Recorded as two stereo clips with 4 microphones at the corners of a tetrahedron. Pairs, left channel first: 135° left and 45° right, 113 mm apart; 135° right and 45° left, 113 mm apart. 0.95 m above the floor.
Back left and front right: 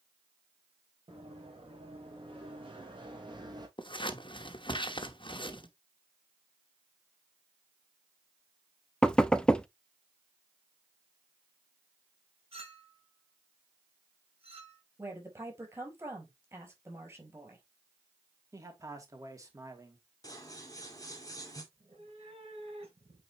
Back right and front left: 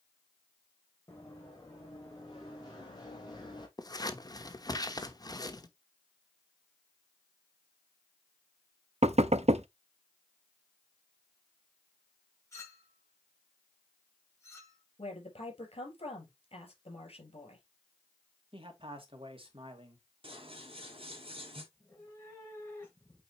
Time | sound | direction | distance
1.1 | running footsteps | 80° right | 4.5 m
3.8 | scissors | 175° left | 1.0 m
9.0 | knocking | 55° left | 0.6 m
12.5 | a clink | 70° right | 4 m
15.0 | a woman speaking | 110° right | 4.5 m
18.5 | a man speaking | 15° left | 2 m
20.2 | scissors | 80° left | 1.9 m
21.7 | a cat meowing | 70° right | 5 m